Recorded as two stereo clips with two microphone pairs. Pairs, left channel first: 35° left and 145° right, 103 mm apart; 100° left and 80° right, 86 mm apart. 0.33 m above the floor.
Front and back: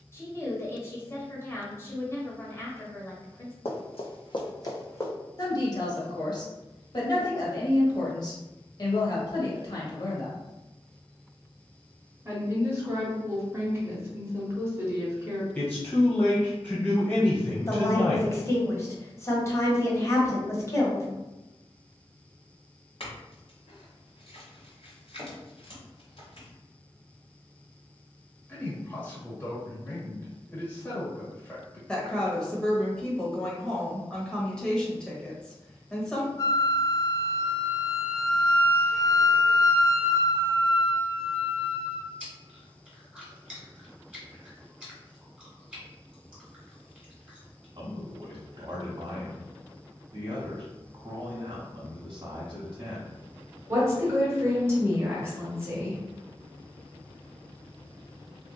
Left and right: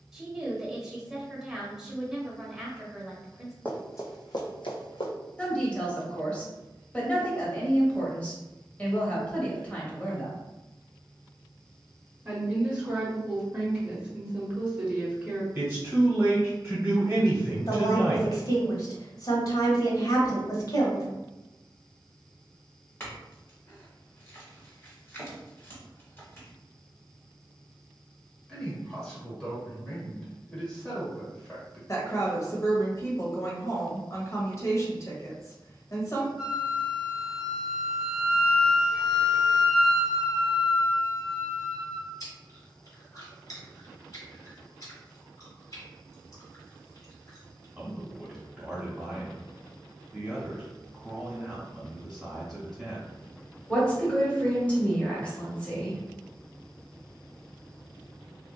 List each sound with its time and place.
0.1 s a woman speaking: 5° right, 1.1 m
3.6 s running footsteps: 30° left, 1.0 m; by 5.1 s 100° left, 1.3 m
5.4 s a woman speaking: 30° left, 1.3 m
12.2 s a woman speaking: 125° right, 1.0 m
15.6 s a man speaking: 25° right, 1.9 m
17.7 s a woman speaking: 85° left, 1.2 m
23.0 s a clink: 40° left, 1.5 m
28.5 s a man speaking: 30° left, 1.5 m
31.9 s a woman speaking: 110° left, 1.1 m
36.4 s a flute: 5° right, 0.6 m
42.2 s chewing: 135° left, 1.8 m
47.8 s a man speaking: 155° right, 1.1 m
53.7 s a woman speaking: 170° left, 1.3 m